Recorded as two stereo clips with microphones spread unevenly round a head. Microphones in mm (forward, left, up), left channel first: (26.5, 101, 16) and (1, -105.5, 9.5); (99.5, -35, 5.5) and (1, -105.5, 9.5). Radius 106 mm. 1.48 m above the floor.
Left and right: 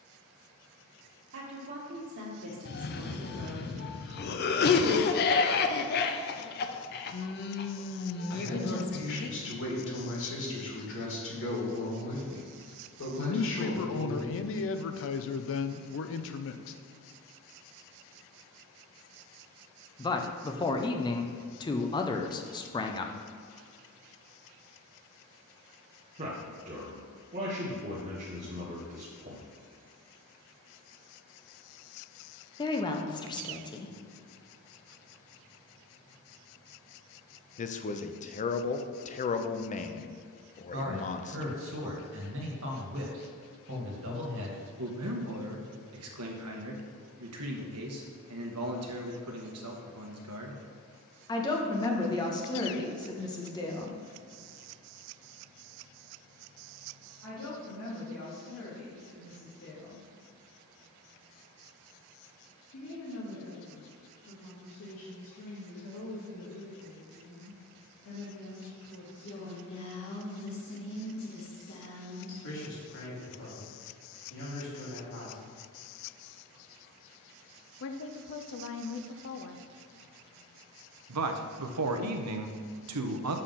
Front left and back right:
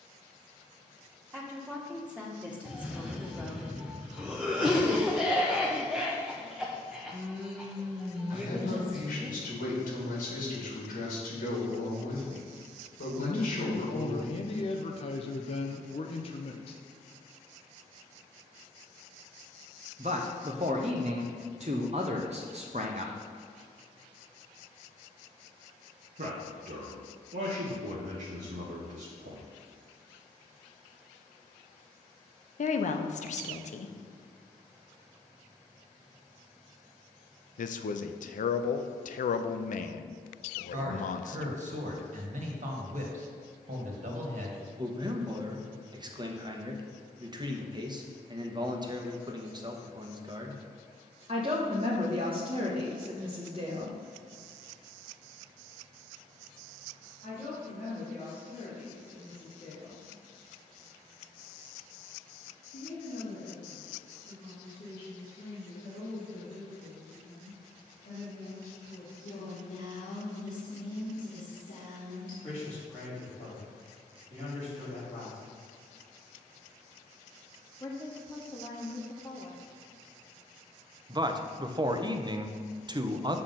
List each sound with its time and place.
1.3 s a woman speaking: 65° right, 1.4 m
2.6 s a cough: 130° left, 0.5 m
8.3 s a man speaking: 50° left, 2 m
13.2 s a man speaking: 80° left, 0.5 m
20.0 s a man speaking: 155° left, 0.5 m
26.2 s a man speaking: 155° right, 1.0 m
32.6 s a woman speaking: 10° left, 0.7 m
37.6 s a man speaking: 25° left, 0.5 m
40.7 s a man speaking: 125° right, 1.7 m
44.8 s a man speaking: 90° right, 1.1 m
51.3 s a woman speaking: 155° left, 0.9 m
57.2 s a woman speaking: 110° left, 2 m
62.7 s a woman speaking: 70° left, 2 m
69.2 s a woman speaking: 45° left, 1.6 m
72.4 s a man speaking: 115° left, 2.5 m
77.8 s a woman speaking: 110° left, 0.5 m
81.1 s a man speaking: 85° right, 0.7 m